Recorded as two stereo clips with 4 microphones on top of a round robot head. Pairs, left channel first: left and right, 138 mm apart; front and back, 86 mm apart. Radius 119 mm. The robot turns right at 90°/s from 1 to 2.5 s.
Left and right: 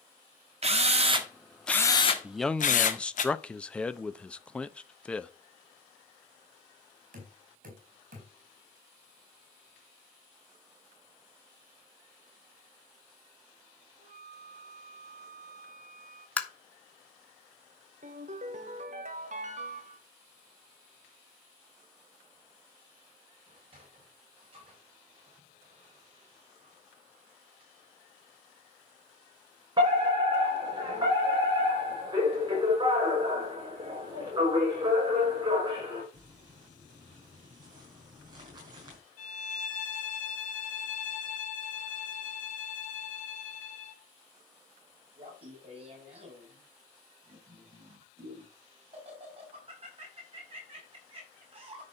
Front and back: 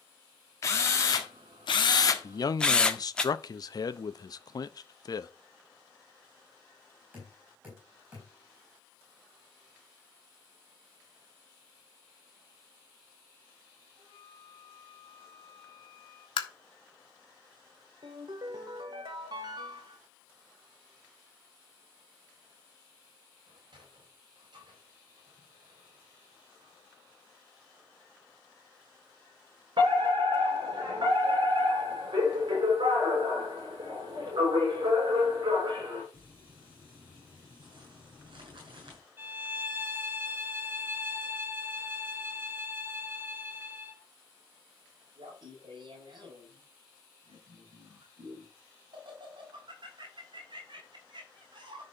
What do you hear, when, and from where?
0.6 s a drill: 55° right, 1.7 m; by 3.2 s 80° left, 1.7 m
2.2 s a man speaking: 15° right, 0.8 m; by 5.3 s 10° left, 0.8 m
7.1 s knocking: 105° right, 4 m
14.0 s a flute: 125° right, 3 m
16.4 s tapping: 10° left, 1.5 m
18.0 s a ringtone: 125° right, 1.6 m
23.5 s a sliding door: 140° right, 4.5 m
29.8 s a fire alarm: 145° right, 6 m
36.1 s crumpling: 150° right, 5.5 m
39.2 s a violin: 115° left, 2.5 m
45.2 s laughter: 140° right, 4 m